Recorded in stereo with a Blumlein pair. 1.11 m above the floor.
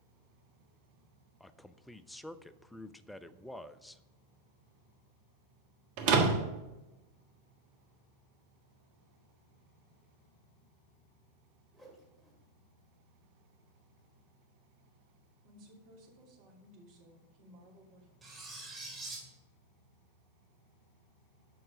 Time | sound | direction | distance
1.4 | a man speaking | 5° left | 0.5 m
6.0 | a door slam | 45° right | 1.4 m
11.7 | a whoosh | 5° left | 1.8 m
15.4 | a woman speaking | 40° right | 2.5 m
18.2 | cutlery clinking | 10° right | 2.5 m